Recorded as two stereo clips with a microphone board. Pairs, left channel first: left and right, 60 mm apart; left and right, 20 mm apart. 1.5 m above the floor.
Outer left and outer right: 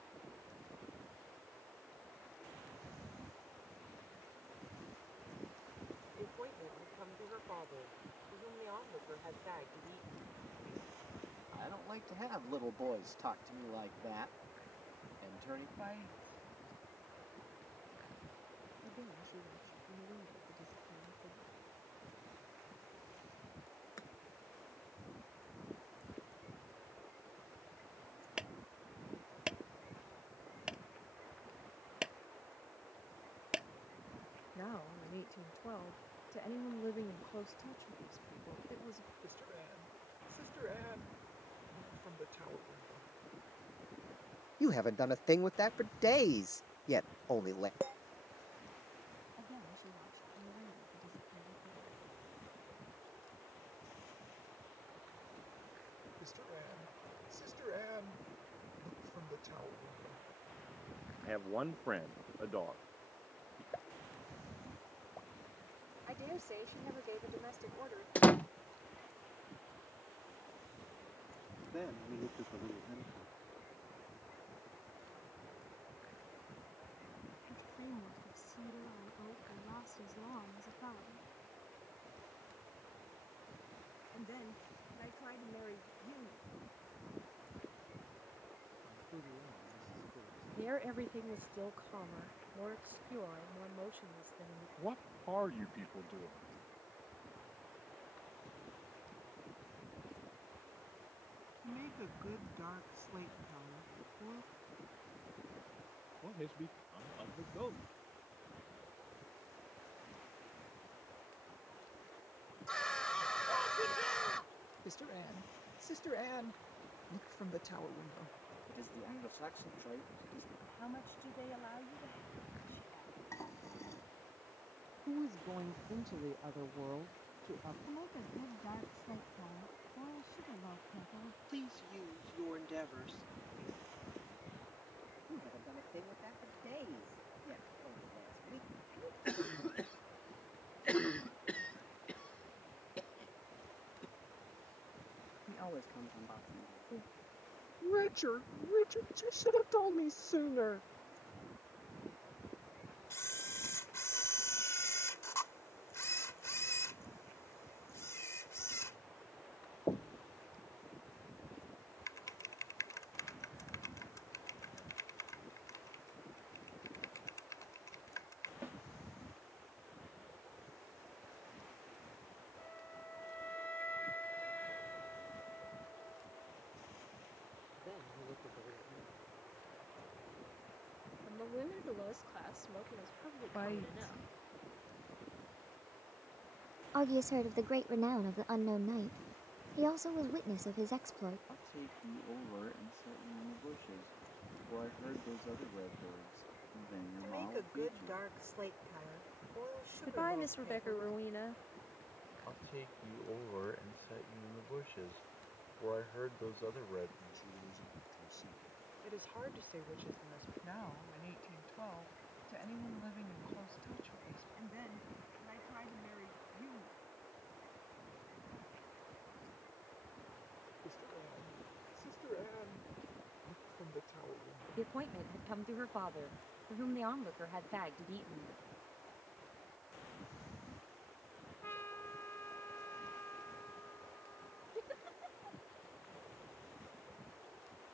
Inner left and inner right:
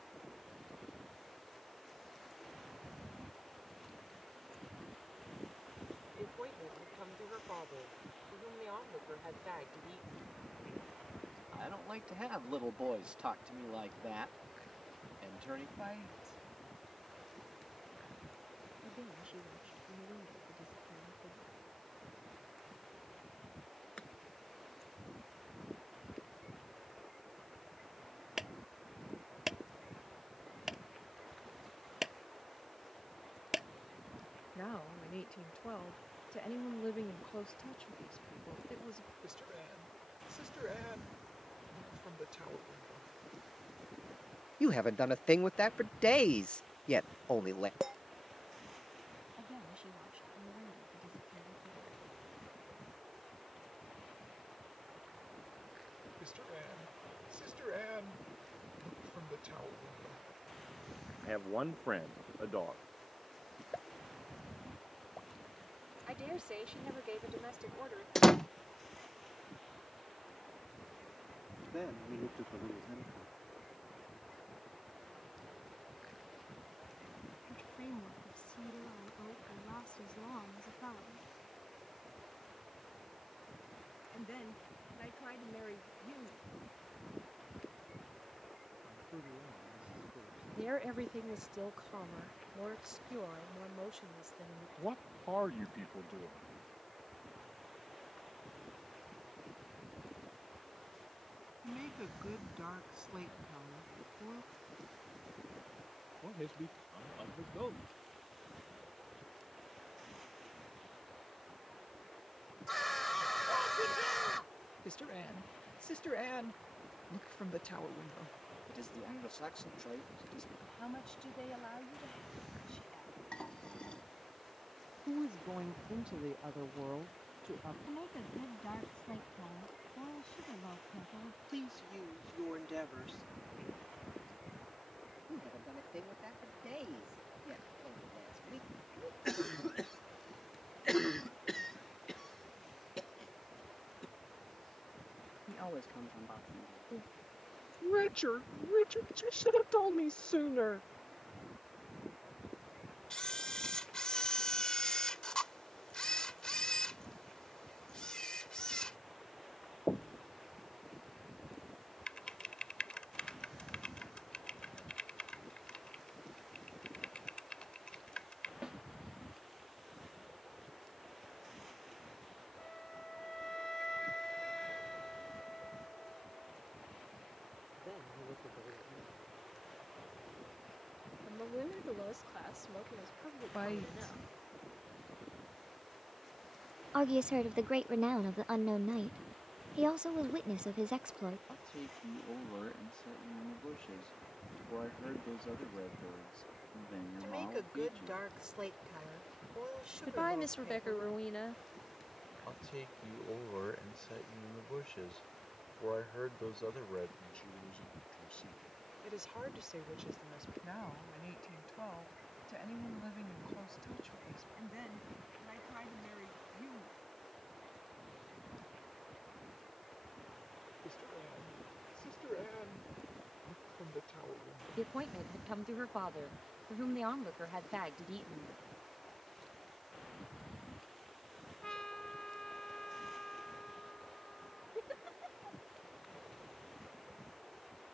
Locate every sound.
6.2 s a woman speaking: 45° right (ahead or behind)
11.5 s a man speaking: 75° right (ahead or behind)
15.8 s a woman speaking: 25° right (ahead or behind)
18.8 s a woman speaking: 70° right (ahead or behind)
24.0 s chopping: 65° left (ahead or behind)
28.4 s a clunk: 15° right (ahead or behind)
34.5 s a woman speaking: 55° left (ahead or behind)
39.2 s a man speaking: 40° right (ahead or behind)
44.6 s a man speaking: 70° left (ahead or behind)
47.8 s a clink: 35° right (ahead or behind)
49.4 s a woman speaking: 75° right (ahead or behind)
56.2 s a man speaking: 85° right
61.2 s a man speaking: 10° right (ahead or behind)
63.7 s a pop: 25° left (ahead or behind)
66.1 s a woman speaking: 60° right (ahead or behind)
68.2 s a door slam: 25° left (ahead or behind)
71.6 s a man speaking: centre (ahead or behind)
77.5 s a woman speaking: 70° left (ahead or behind)
84.1 s a woman speaking: 65° left (ahead or behind)
88.9 s a man speaking: 85° right
90.6 s a woman speaking: 30° right (ahead or behind)
94.8 s a man speaking: 5° right (ahead or behind)
101.6 s a woman speaking: 45° right (ahead or behind)
106.2 s a man speaking: 10° right (ahead or behind)
112.7 s a scream: 10° left (ahead or behind)
114.8 s a man speaking: 75° left (ahead or behind)
118.7 s a man speaking: 40° left (ahead or behind)
120.6 s a woman speaking: 40° left (ahead or behind)
123.3 s dishes clattering: 55° left (ahead or behind)
125.1 s a woman speaking: 70° right (ahead or behind)
127.8 s a woman speaking: 70° left (ahead or behind)
131.5 s a woman speaking: 10° right (ahead or behind)
135.3 s a man speaking: 45° right (ahead or behind)
139.2 s a cough: 20° left (ahead or behind)
145.5 s a man speaking: 50° left (ahead or behind)
146.9 s a woman speaking: 60° left (ahead or behind)
153.1 s a camera shutter: 50° left (ahead or behind)
159.9 s knocking: 70° left (ahead or behind)
162.1 s typing on a keyboard: 65° left (ahead or behind)
168.6 s a snare drum: 40° right (ahead or behind)
172.6 s a flute: 25° left (ahead or behind)
177.8 s a man speaking: 10° right (ahead or behind)
181.3 s a woman speaking: 10° right (ahead or behind)
183.5 s a woman speaking: 40° left (ahead or behind)
186.9 s a woman speaking: 65° right (ahead or behind)
191.5 s a man speaking: 50° left (ahead or behind)
197.2 s a woman speaking: 45° right (ahead or behind)
200.1 s a woman speaking: 40° left (ahead or behind)
202.5 s a man speaking: 35° left (ahead or behind)
207.2 s a man speaking: 70° left (ahead or behind)
209.0 s a woman speaking: 30° right (ahead or behind)
210.6 s a woman speaking: 20° left (ahead or behind)
214.6 s a woman speaking: 35° right (ahead or behind)
220.8 s a man speaking: 55° left (ahead or behind)
224.8 s a woman speaking: 35° right (ahead or behind)
231.6 s a trumpet: 40° left (ahead or behind)
234.8 s a giggle: 20° right (ahead or behind)